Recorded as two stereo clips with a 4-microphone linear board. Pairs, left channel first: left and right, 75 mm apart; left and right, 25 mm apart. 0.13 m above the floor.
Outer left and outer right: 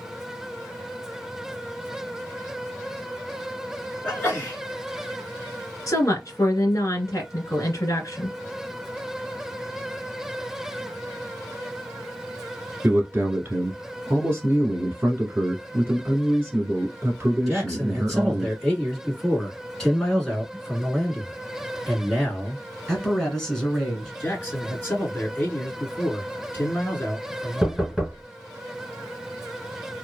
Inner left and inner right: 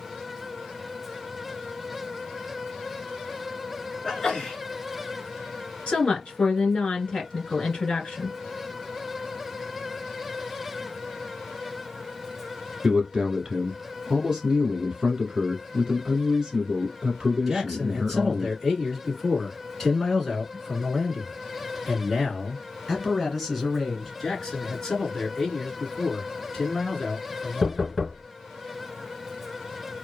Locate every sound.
4.0 s a sneeze: 25° left (ahead or behind), 2 m
5.9 s a woman speaking: 45° left (ahead or behind), 1.8 m
12.8 s a man speaking: 25° right (ahead or behind), 1.3 m
17.5 s a man speaking: 5° left (ahead or behind), 1.4 m
22.9 s a man speaking: 5° left (ahead or behind), 1.5 m
24.2 s a man speaking: 25° left (ahead or behind), 2 m
27.6 s knocking: 10° right (ahead or behind), 1.5 m